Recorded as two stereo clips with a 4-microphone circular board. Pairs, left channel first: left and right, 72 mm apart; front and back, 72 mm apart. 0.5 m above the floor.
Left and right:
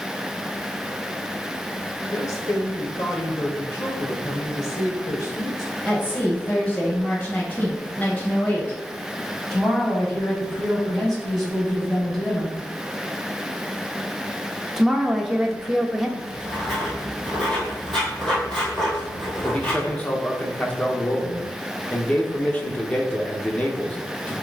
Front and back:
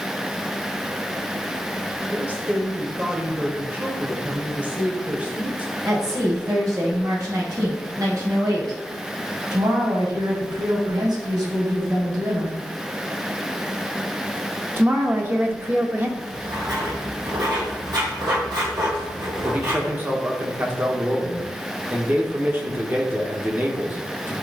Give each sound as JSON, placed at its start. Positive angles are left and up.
{"t": 2.1, "sound": "a woman speaking", "azimuth_deg": 115, "distance_m": 1.6}
{"t": 5.8, "sound": "a woman speaking", "azimuth_deg": 155, "distance_m": 2.0}
{"t": 9.5, "sound": "a woman speaking", "azimuth_deg": 175, "distance_m": 2.5}
{"t": 14.8, "sound": "a woman speaking", "azimuth_deg": -170, "distance_m": 0.9}
{"t": 16.2, "sound": "writing", "azimuth_deg": 175, "distance_m": 2.5}
{"t": 19.4, "sound": "a man speaking", "azimuth_deg": 145, "distance_m": 1.0}